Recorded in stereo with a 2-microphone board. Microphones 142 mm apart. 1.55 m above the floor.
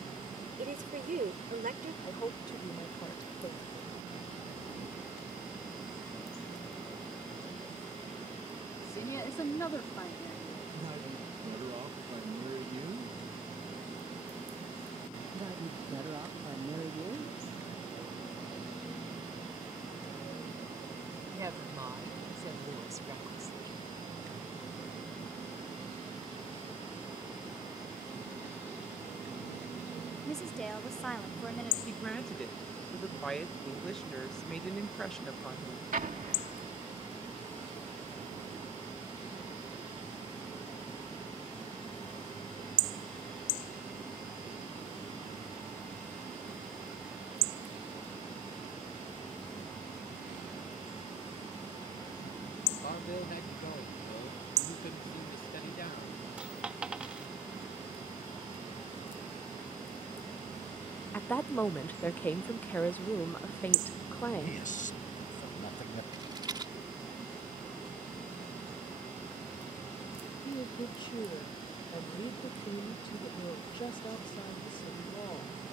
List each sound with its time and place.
0.6 s a woman speaking: 75° right (ahead or behind)
2.0 s a woman speaking: 30° left (ahead or behind)
8.8 s a woman speaking: 20° left (ahead or behind)
10.7 s a man speaking: 35° right (ahead or behind)
15.3 s a man speaking: 25° right (ahead or behind)
21.3 s a woman speaking: 25° right (ahead or behind)
30.2 s a woman speaking: 5° left (ahead or behind)
31.9 s a woman speaking: 5° left (ahead or behind)
35.9 s an explosion: 70° right (ahead or behind)
52.8 s a man speaking: 85° left
56.4 s a dropped coin: 10° right (ahead or behind)
61.1 s a woman speaking: 10° left (ahead or behind)
64.4 s a man speaking: 60° left (ahead or behind)
66.1 s a rattle: 30° right (ahead or behind)
70.5 s a woman speaking: 35° left (ahead or behind)